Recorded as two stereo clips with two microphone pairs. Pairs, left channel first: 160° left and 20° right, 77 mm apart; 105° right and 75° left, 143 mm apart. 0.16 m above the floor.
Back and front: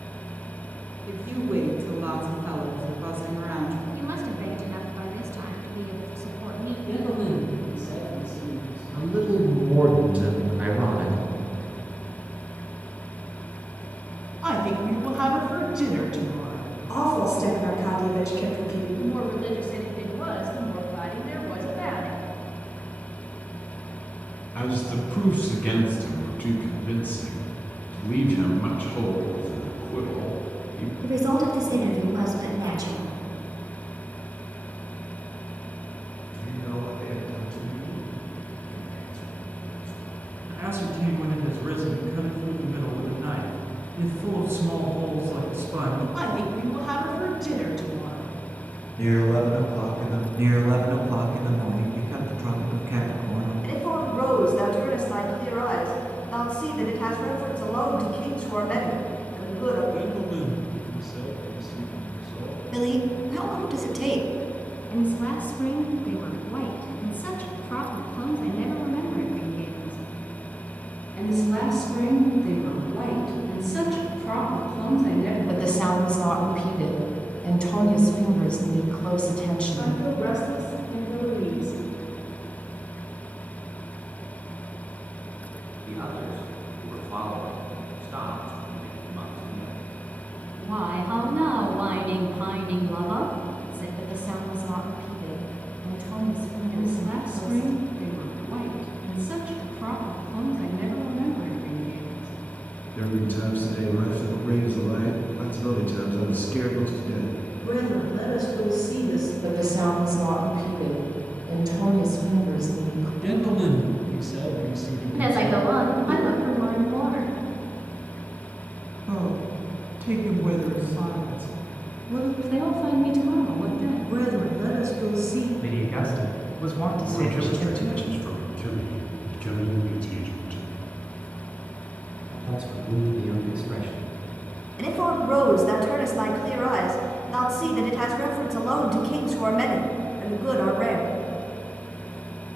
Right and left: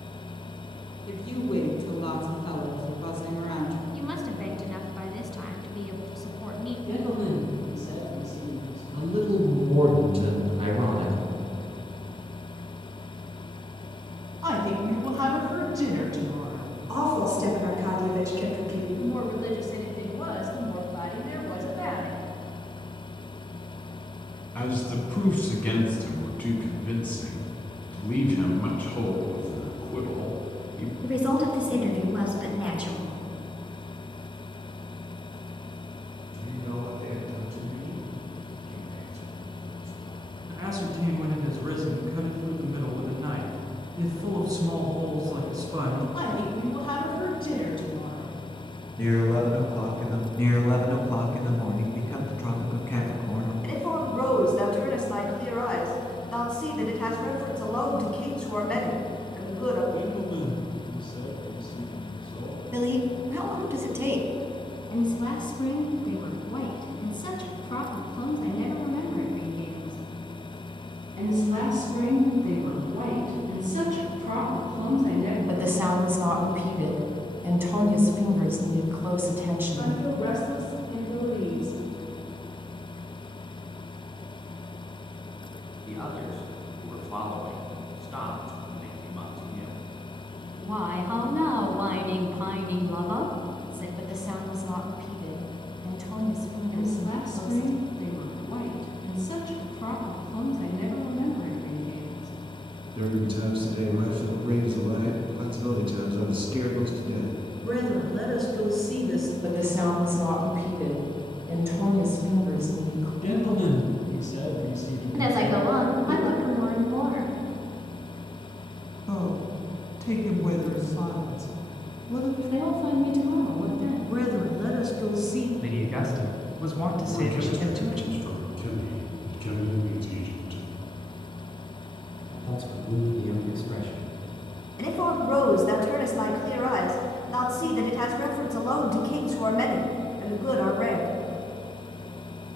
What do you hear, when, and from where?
1.1 s a woman speaking: 75° right, 1.4 m
3.9 s a woman speaking: 15° right, 1.2 m
6.9 s a man speaking: 125° left, 1.6 m
8.9 s a man speaking: 50° left, 1.7 m
14.4 s a woman speaking: 55° left, 1.1 m
16.9 s a woman speaking: 135° left, 2.5 m
19.0 s a woman speaking: 150° right, 1.5 m
24.6 s a man speaking: 170° right, 1.2 m
31.0 s a woman speaking: 5° right, 2 m
36.3 s a man speaking: 90° left, 2.5 m
40.5 s a man speaking: 25° left, 2.0 m
46.1 s a woman speaking: 110° right, 1.8 m
49.0 s a man speaking: 175° right, 2.5 m
50.4 s a man speaking: 40° right, 1.3 m
53.6 s a woman speaking: straight behind, 1.3 m
59.9 s a man speaking: 105° right, 1.6 m
62.7 s a woman speaking: 70° left, 1.0 m
64.9 s a woman speaking: 145° right, 1.5 m
71.2 s a woman speaking: 70° left, 3 m
75.5 s a woman speaking: 115° left, 1.3 m
79.8 s a woman speaking: 160° right, 3 m
85.8 s a man speaking: 10° right, 1.1 m
90.5 s a woman speaking: 25° left, 1.2 m
94.0 s a woman speaking: 5° left, 1.0 m
96.7 s a woman speaking: 80° right, 1.3 m
102.9 s a man speaking: 105° left, 1.9 m
107.6 s a woman speaking: 165° left, 2.5 m
109.4 s a woman speaking: 5° left, 2.5 m
113.2 s a man speaking: 115° right, 1.8 m
115.1 s a woman speaking: 35° left, 1.5 m
119.1 s a woman speaking: 55° right, 1.4 m
122.4 s a woman speaking: 60° left, 1.6 m
124.1 s a woman speaking: 5° right, 1.4 m
125.6 s a man speaking: 145° left, 1.1 m
127.0 s a man speaking: 135° right, 1.9 m
132.3 s a man speaking: 90° right, 1.6 m
134.8 s a woman speaking: 120° right, 1.0 m